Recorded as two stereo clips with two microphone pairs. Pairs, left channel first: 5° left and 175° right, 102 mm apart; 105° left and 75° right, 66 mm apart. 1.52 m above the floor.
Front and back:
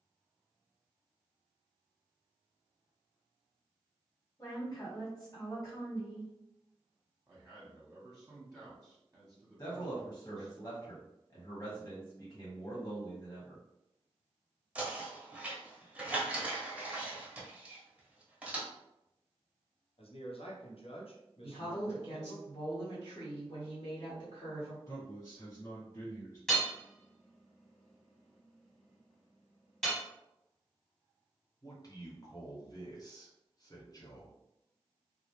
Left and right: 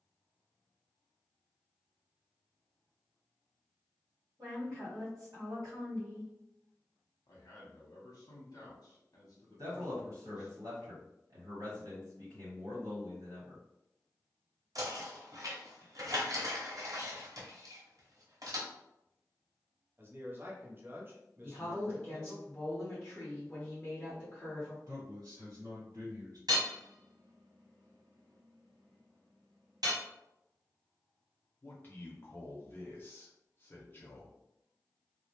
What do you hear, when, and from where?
4.4 s a woman speaking: 45° right, 1.3 m
7.3 s a man speaking: 120° left, 0.7 m
9.6 s a man speaking: 45° right, 1.4 m
14.8 s knocking: 100° right, 0.7 m
20.0 s a man speaking: 15° right, 0.6 m
21.4 s a woman speaking: 20° left, 0.9 m
24.9 s a man speaking: 55° right, 1.4 m
26.5 s hammering: 80° right, 0.9 m
31.6 s a man speaking: 50° left, 0.8 m